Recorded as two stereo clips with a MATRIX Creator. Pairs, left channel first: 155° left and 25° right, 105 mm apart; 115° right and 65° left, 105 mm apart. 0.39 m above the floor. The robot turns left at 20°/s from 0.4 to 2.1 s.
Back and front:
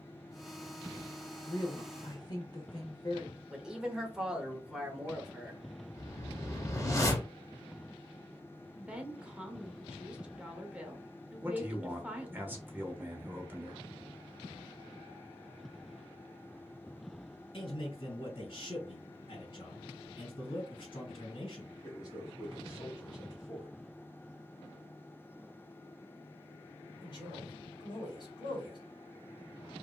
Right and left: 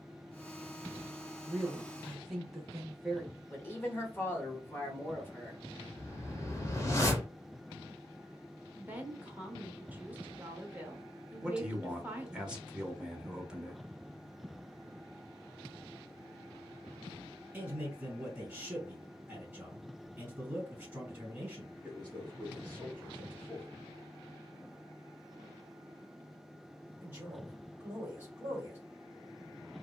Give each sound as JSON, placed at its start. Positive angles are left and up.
{"t": 1.5, "sound": "a woman speaking", "azimuth_deg": 175, "distance_m": 1.2}
{"t": 3.5, "sound": "a man speaking", "azimuth_deg": -95, "distance_m": 0.9}
{"t": 6.0, "sound": "a whoosh", "azimuth_deg": -155, "distance_m": 0.7}
{"t": 8.8, "sound": "a woman speaking", "azimuth_deg": 35, "distance_m": 0.8}
{"t": 11.4, "sound": "a man speaking", "azimuth_deg": 5, "distance_m": 0.9}
{"t": 17.5, "sound": "a man speaking", "azimuth_deg": 135, "distance_m": 2.0}
{"t": 21.8, "sound": "a man speaking", "azimuth_deg": 135, "distance_m": 1.4}
{"t": 27.0, "sound": "a man speaking", "azimuth_deg": 135, "distance_m": 2.0}